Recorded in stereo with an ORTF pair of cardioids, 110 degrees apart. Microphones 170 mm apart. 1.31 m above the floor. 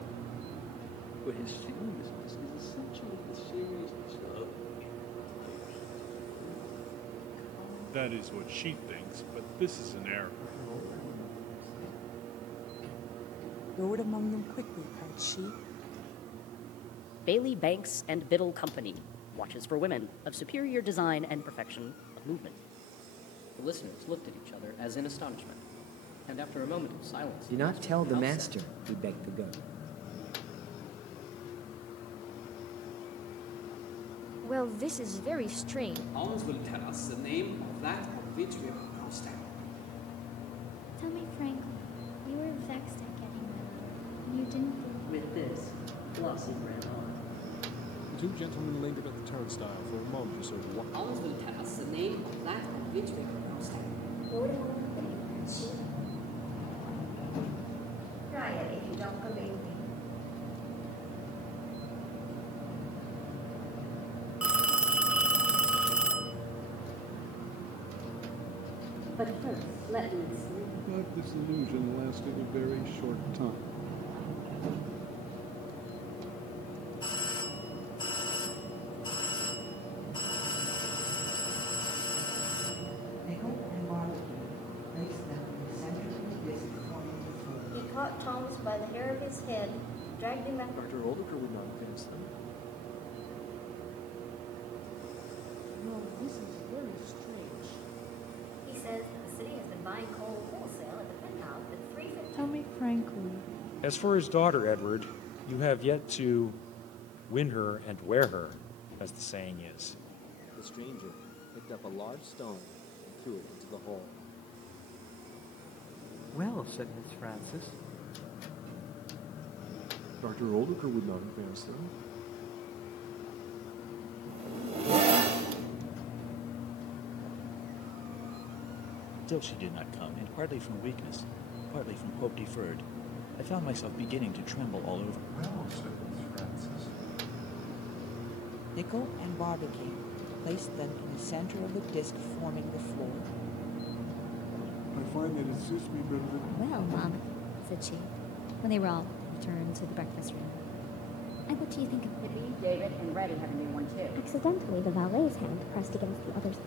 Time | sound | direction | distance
1.2 | a man speaking | 5° left | 2 m
7.9 | a man speaking | 55° right | 1.3 m
10.4 | a man speaking | 10° right | 8.5 m
13.8 | a woman speaking | 20° left | 0.6 m
17.3 | a woman speaking | 55° left | 0.6 m
23.6 | a man speaking | 55° left | 2.5 m
27.5 | a man speaking | 65° right | 1.2 m
34.4 | a woman speaking | 5° right | 0.6 m
36.1 | a man speaking | 60° left | 5 m
41.0 | a woman speaking | 45° left | 2.5 m
45.1 | a woman speaking | 70° left | 4 m
48.1 | a man speaking | 30° left | 0.8 m
50.9 | a man speaking | 40° right | 4 m
54.3 | a woman speaking | 15° left | 5.5 m
58.3 | a woman speaking | 10° right | 9 m
64.4 | a phone ringing | 5° right | 0.7 m
69.2 | a woman speaking | 10° right | 4.5 m
70.9 | a man speaking | 55° right | 1.3 m
77.0 | a doorbell | 30° left | 2.5 m
83.2 | a woman speaking | 10° right | 9 m
87.7 | a woman speaking | 15° left | 7 m
90.8 | a man speaking | 60° left | 1.3 m
95.8 | a woman speaking | 30° right | 2.5 m
98.7 | a woman speaking | 10° right | 8 m
102.3 | a woman speaking | 10° left | 0.9 m
103.8 | a man speaking | 45° left | 0.8 m
110.6 | a man speaking | 30° left | 1.3 m
116.3 | a man speaking | 10° left | 1.3 m
120.2 | a man speaking | 55° right | 1.6 m
124.3 | a zipper | 35° right | 9 m
129.3 | a man speaking | 45° left | 0.9 m
135.3 | a man speaking | straight ahead | 8.5 m
138.8 | a woman speaking | 35° left | 1.0 m
144.9 | a man speaking | 45° left | 2.5 m
146.5 | a woman speaking | 65° left | 0.7 m
152.2 | a woman speaking | 20° right | 2.0 m
154.2 | a woman speaking | 40° left | 0.9 m